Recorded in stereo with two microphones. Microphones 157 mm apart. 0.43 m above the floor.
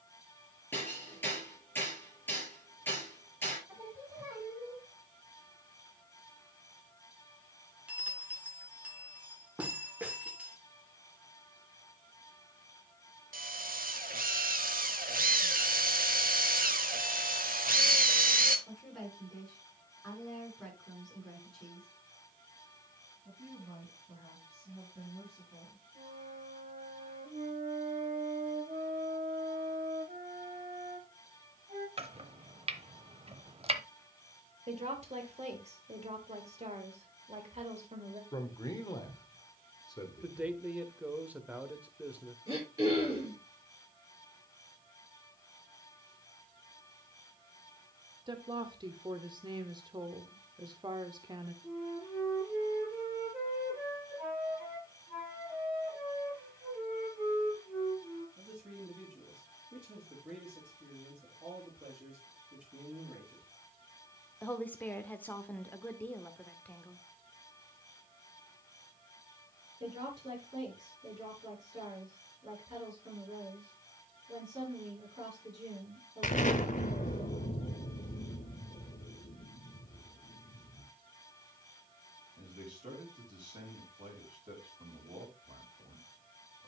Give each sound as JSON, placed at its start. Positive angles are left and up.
{"t": 0.7, "sound": "hammering", "side_deg": 10, "distance_m": 6.5}
{"t": 3.7, "sound": "singing", "side_deg": -20, "distance_m": 2.5}
{"t": 7.9, "sound": "a bell", "side_deg": -10, "distance_m": 1.4}
{"t": 13.3, "sound": "a drill", "side_deg": -65, "distance_m": 1.0}
{"t": 18.7, "sound": "a woman speaking", "side_deg": 5, "distance_m": 6.5}
{"t": 23.2, "sound": "a woman speaking", "side_deg": -35, "distance_m": 5.5}
{"t": 25.9, "sound": "a flute", "side_deg": -60, "distance_m": 2.0}
{"t": 32.0, "sound": "chopping", "side_deg": -40, "distance_m": 0.7}
{"t": 34.7, "sound": "a woman speaking", "side_deg": -45, "distance_m": 1.9}
{"t": 38.3, "sound": "a man speaking", "side_deg": 25, "distance_m": 1.5}
{"t": 40.2, "sound": "a man speaking", "side_deg": -10, "distance_m": 1.0}
{"t": 42.5, "sound": "throat clearing", "side_deg": -25, "distance_m": 6.5}
{"t": 48.3, "sound": "a woman speaking", "side_deg": -30, "distance_m": 1.1}
{"t": 51.6, "sound": "a flute", "side_deg": -10, "distance_m": 3.5}
{"t": 58.4, "sound": "a man speaking", "side_deg": -5, "distance_m": 7.0}
{"t": 64.4, "sound": "a woman speaking", "side_deg": 10, "distance_m": 0.8}
{"t": 69.8, "sound": "a woman speaking", "side_deg": -25, "distance_m": 6.0}
{"t": 76.2, "sound": "an explosion", "side_deg": 55, "distance_m": 0.8}
{"t": 82.4, "sound": "a man speaking", "side_deg": -45, "distance_m": 3.0}